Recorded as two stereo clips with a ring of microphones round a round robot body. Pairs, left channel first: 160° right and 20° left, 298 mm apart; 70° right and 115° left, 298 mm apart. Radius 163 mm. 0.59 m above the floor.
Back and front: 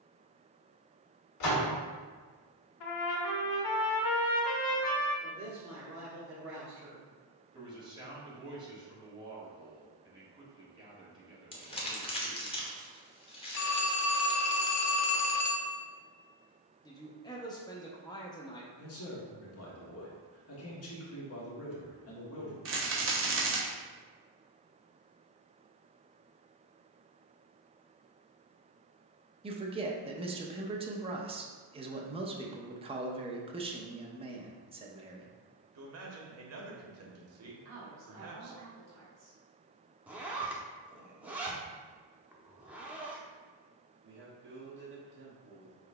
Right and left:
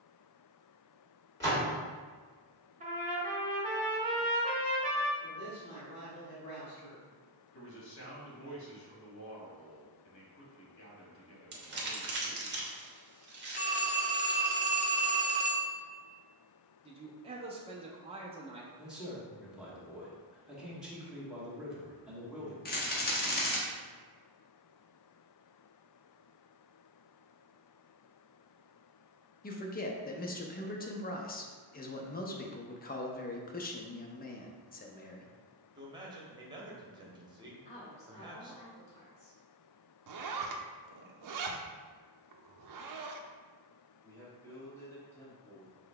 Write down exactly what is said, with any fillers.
From this night, Rifle had routes true. There was a sound of voices from the water hole, and they quickly gathered together to pull the trigger. Did you ever spend a quieter night? Yes, sir, replied the boy. I came chiefly by the river and the wilderness. You forget that Mister Pemberton Bryce is what most people would call a very pushing young man, said Mary. To imagine another contingency. Ours perhaps... are all apple tarts. We have builded a temple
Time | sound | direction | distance
1.4 | a door slam | 145° right | 1.8 m
2.8 | a trumpet | straight behind | 1.0 m
5.2 | a man speaking | 30° right | 1.2 m
7.5 | a man speaking | 45° right | 1.7 m
11.5 | crumpling | 140° left | 1.2 m
13.5 | a phone ringing | 130° right | 0.8 m
16.9 | a man speaking | 150° left | 0.7 m
18.8 | a man speaking | 160° right | 1.5 m
22.6 | a rattle | 15° right | 1.2 m
29.4 | a man speaking | 35° right | 0.7 m
35.8 | a man speaking | 40° left | 1.1 m
37.6 | a woman speaking | straight ahead | 1.9 m
40.1 | a zipper | 110° left | 0.6 m
44.0 | a man speaking | 10° left | 1.1 m